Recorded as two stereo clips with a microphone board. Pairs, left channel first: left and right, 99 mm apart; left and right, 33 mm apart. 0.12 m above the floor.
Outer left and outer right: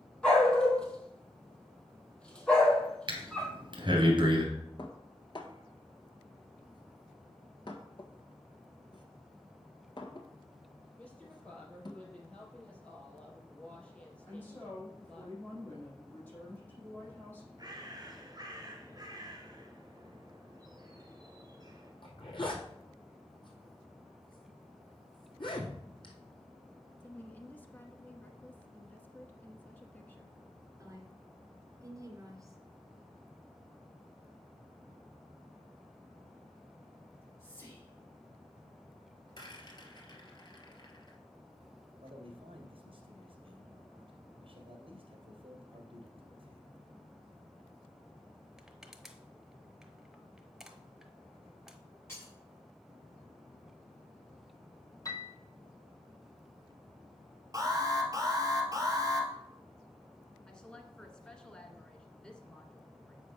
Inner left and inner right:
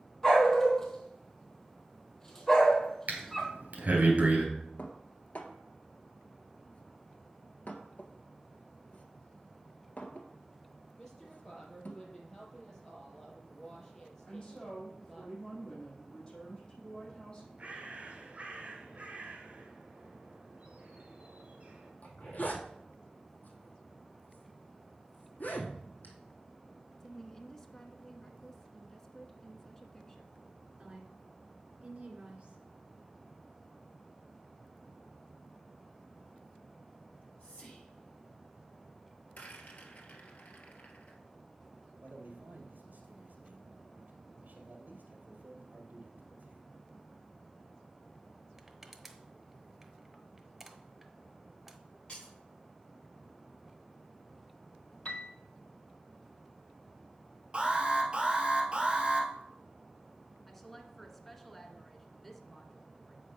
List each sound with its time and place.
0.2 s a dog barking: 10° left (ahead or behind), 1.9 m
3.1 s breathing: 55° right (ahead or behind), 2.5 m
4.8 s dishes clattering: 55° left (ahead or behind), 1.4 m
11.0 s a woman speaking: 10° left (ahead or behind), 3.5 m
14.3 s a woman speaking: 20° left (ahead or behind), 5.5 m
17.6 s a bird: 40° right (ahead or behind), 2 m
22.0 s a zipper: 55° left (ahead or behind), 2 m
27.0 s a woman speaking: 20° left (ahead or behind), 1.1 m
30.8 s a woman speaking: 35° right (ahead or behind), 2.0 m
37.1 s whispering: 30° left (ahead or behind), 3.5 m
39.4 s a rattle: 50° left (ahead or behind), 2.0 m
42.0 s a man speaking: 60° right (ahead or behind), 3 m
48.6 s crushing: 5° right (ahead or behind), 1.1 m
52.1 s breaking glass: 25° left (ahead or behind), 5.5 m
55.0 s a piano: 35° left (ahead or behind), 0.9 m
57.5 s an alarm: 35° right (ahead or behind), 1.8 m
60.5 s a woman speaking: 10° left (ahead or behind), 1.4 m